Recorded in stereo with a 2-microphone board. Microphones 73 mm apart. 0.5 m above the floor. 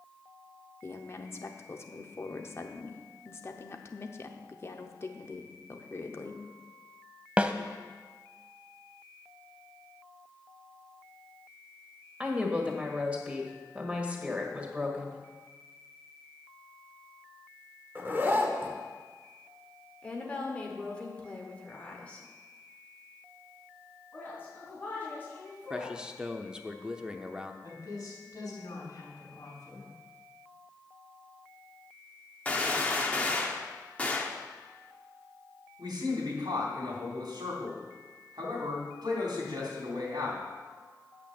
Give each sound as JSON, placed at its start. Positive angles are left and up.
{"t": 0.8, "sound": "a woman speaking", "side_deg": 35, "distance_m": 0.8}
{"t": 7.4, "sound": "a snare drum", "side_deg": -15, "distance_m": 0.6}
{"t": 12.2, "sound": "a woman speaking", "side_deg": -20, "distance_m": 1.7}
{"t": 17.9, "sound": "a zipper", "side_deg": -30, "distance_m": 1.3}
{"t": 20.0, "sound": "a woman speaking", "side_deg": 15, "distance_m": 1.8}
{"t": 24.1, "sound": "a woman speaking", "side_deg": 20, "distance_m": 3.5}
{"t": 25.7, "sound": "a man speaking", "side_deg": -15, "distance_m": 0.7}
{"t": 27.6, "sound": "a woman speaking", "side_deg": 50, "distance_m": 3.5}
{"t": 32.5, "sound": "a gunshot", "side_deg": 15, "distance_m": 0.9}
{"t": 35.8, "sound": "a man speaking", "side_deg": -65, "distance_m": 3.5}